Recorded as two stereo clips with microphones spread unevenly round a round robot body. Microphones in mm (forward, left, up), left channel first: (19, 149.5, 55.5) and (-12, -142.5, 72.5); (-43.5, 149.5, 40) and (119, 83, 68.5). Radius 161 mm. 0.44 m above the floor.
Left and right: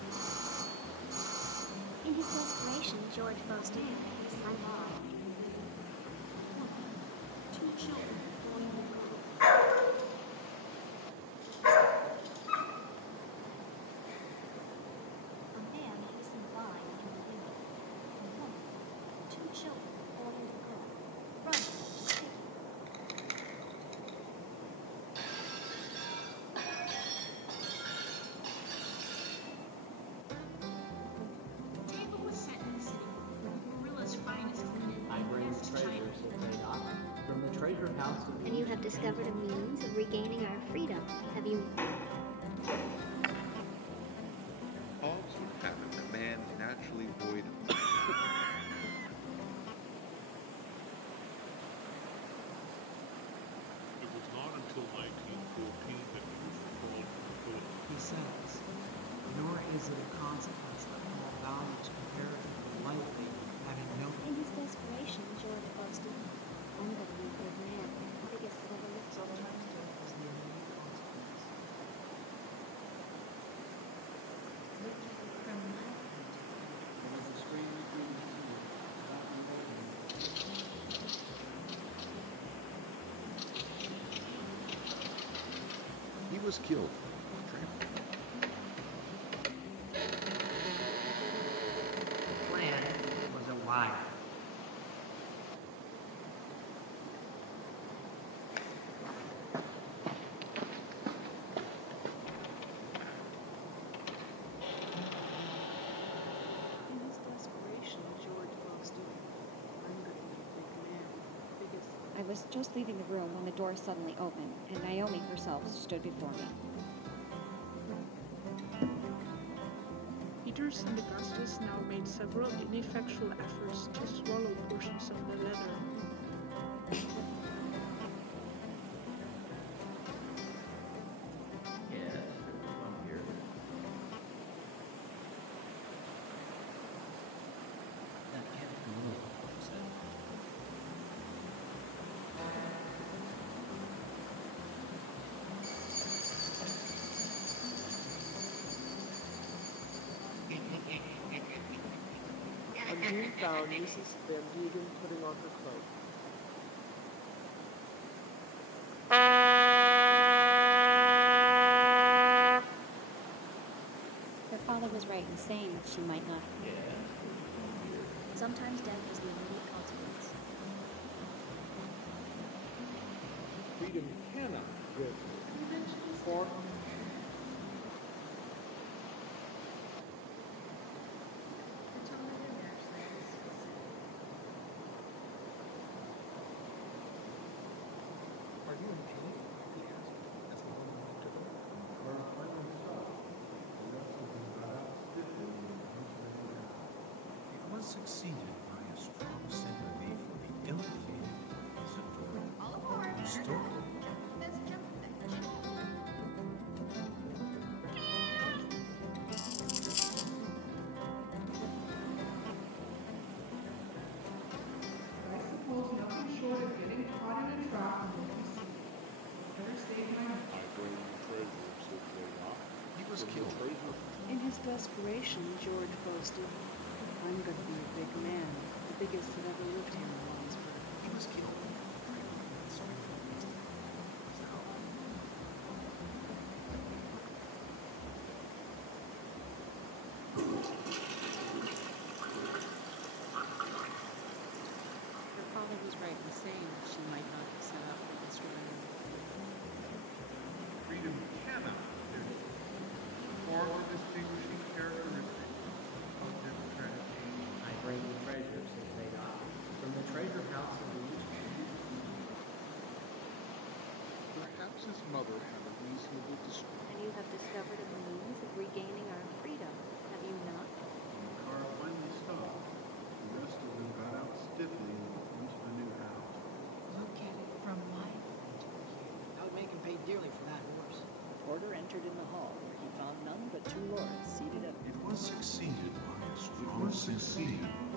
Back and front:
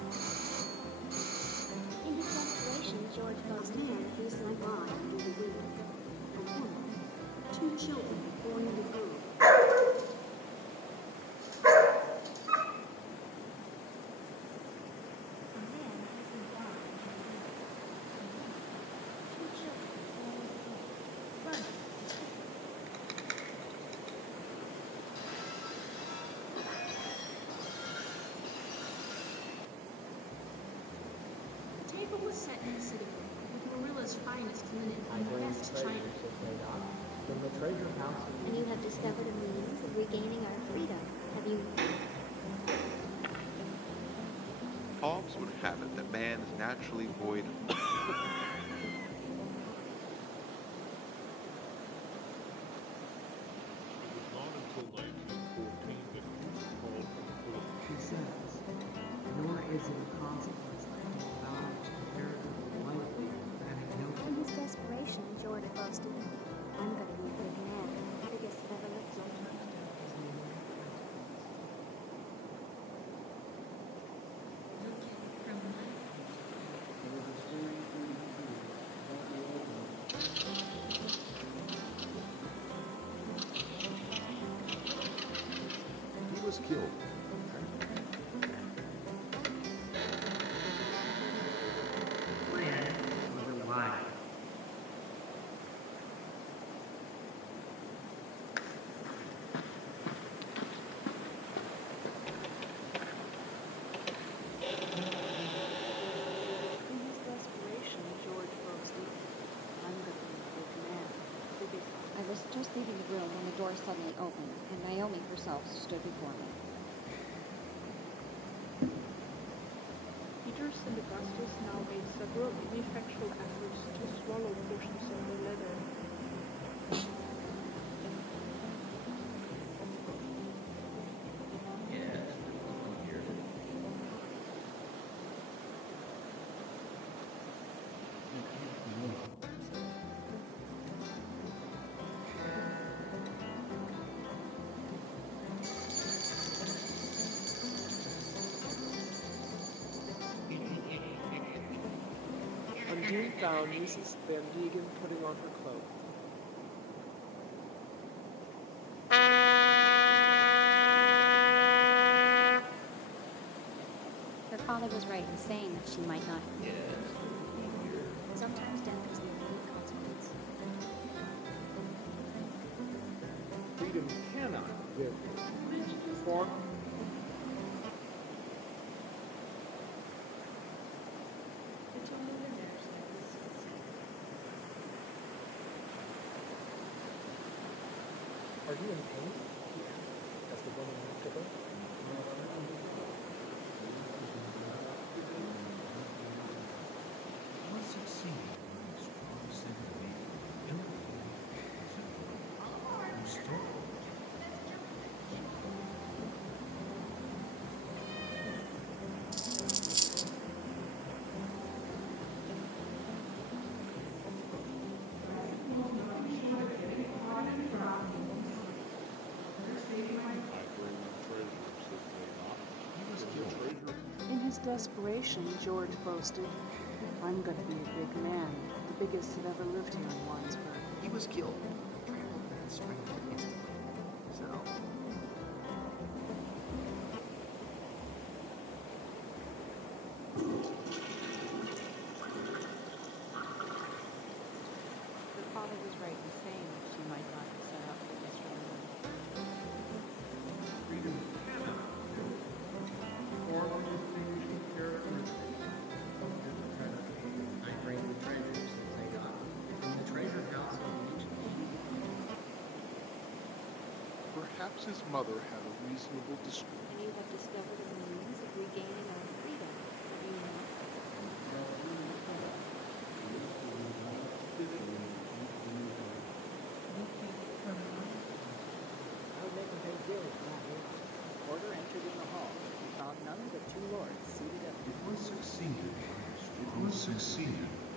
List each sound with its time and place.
0.1 s a doorbell: 15° right, 2 m
2.0 s a woman speaking: 85° right, 1.2 m
3.6 s a woman speaking: 90° left, 4.5 m
9.4 s a dog barking: 50° left, 2 m
15.5 s a woman speaking: 110° right, 3.5 m
21.5 s a camera shutter: 125° right, 0.8 m
22.9 s a rattle: 25° right, 2.5 m
25.1 s breaking glass: 145° right, 5.5 m
31.8 s a woman speaking: 50° left, 6 m
35.1 s a man speaking: 95° right, 2.5 m
38.5 s a woman speaking: 155° right, 1.9 m
41.8 s ticking: 5° left, 0.6 m
43.2 s breaking glass: 95° right, 1.7 m
45.0 s a man speaking: 80° left, 1.1 m
47.7 s a cough: 125° right, 1.3 m
54.0 s a man speaking: 85° right, 1.4 m
57.9 s a woman speaking: 120° right, 4.5 m
64.2 s a woman speaking: 120° left, 0.8 m
69.1 s a woman speaking: 110° right, 5.5 m
74.8 s a woman speaking: 5° right, 7 m
77.0 s a man speaking: 125° right, 7 m
80.1 s a bird: 60° left, 6 m
86.3 s a man speaking: 95° right, 0.8 m
87.8 s a squeak: 35° right, 1.4 m
92.3 s a man speaking: 100° right, 6.5 m
98.6 s footsteps: 150° left, 1.2 m; by 102.1 s 150° right, 4 m
102.3 s a squeak: 70° left, 6 m
106.9 s a woman speaking: 95° left, 1.6 m
112.2 s a woman speaking: 60° right, 0.7 m
118.8 s a thud: 40° right, 0.8 m
120.5 s a woman speaking: 130° right, 1.1 m
126.9 s a snare drum: 35° left, 1.3 m
131.8 s a man speaking: straight ahead, 9.5 m
138.3 s a man speaking: 100° right, 8 m
142.4 s a guitar: 10° right, 9.5 m
145.6 s keys jangling: 15° right, 8 m
150.5 s laughter: 70° right, 5 m
152.9 s a woman speaking: 30° left, 0.9 m
159.1 s a trumpet: straight behind, 0.7 m
164.5 s a woman speaking: 140° right, 1.3 m
166.6 s a man speaking: 15° left, 9 m
168.4 s a woman speaking: 45° right, 1.1 m
173.8 s a man speaking: 30° left, 1.3 m
175.5 s a woman speaking: 40° right, 9 m
181.9 s a woman speaking: 25° left, 6.5 m
188.7 s a man speaking: 85° left, 1.5 m
191.7 s a man speaking: 55° right, 6 m
197.5 s a man speaking: 145° right, 3 m
202.6 s a woman speaking: 45° right, 3.5 m
207.9 s a cat meowing: 100° right, 1.2 m
209.3 s a dropped coin: 40° left, 1.2 m
215.2 s a woman speaking: 50° right, 9 m
220.5 s a man speaking: 40° right, 1.2 m
222.9 s a man speaking: 100° right, 3 m
224.3 s a woman speaking: 50° left, 1.1 m
231.0 s a man speaking: 65° left, 4 m
235.1 s running footsteps: 115° right, 1.2 m; by 240.2 s 85° right, 5.5 m
240.3 s a toilet flushing: 65° right, 5.5 m
245.4 s a woman speaking: 135° right, 0.9 m
250.9 s a man speaking: 150° right, 4 m
257.6 s a man speaking: 10° right, 7 m
264.4 s a man speaking: 80° left, 1.0 m
266.9 s a woman speaking: 165° left, 1.0 m
271.1 s a man speaking: 135° right, 5 m
276.9 s a woman speaking: 110° right, 3 m
279.4 s a man speaking: 105° right, 1.3 m
281.3 s a man speaking: 100° right, 0.7 m
284.8 s a man speaking: 120° right, 4 m
286.6 s a man speaking: 15° right, 4.5 m